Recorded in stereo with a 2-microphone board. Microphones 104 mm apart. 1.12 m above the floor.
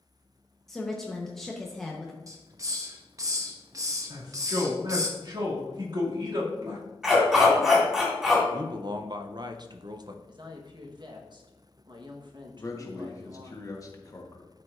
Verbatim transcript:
Sir Richmond shook his head with Joe, now, Joe, he go eat a black. You belong by rights to girls like. As I appeared vexed, my young friend. Eventually, his curiosity conquered.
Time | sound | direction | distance
0.7 | a woman speaking | 5° left (ahead or behind) | 1.0 m
2.3 | a hiss | 35° right (ahead or behind) | 0.9 m
4.1 | a man speaking | 45° right (ahead or behind) | 2.5 m
7.0 | a dog barking | 5° right (ahead or behind) | 3 m
8.5 | a man speaking | 45° right (ahead or behind) | 0.6 m
10.3 | a woman speaking | 45° right (ahead or behind) | 1.2 m
12.6 | a man speaking | 35° left (ahead or behind) | 1.2 m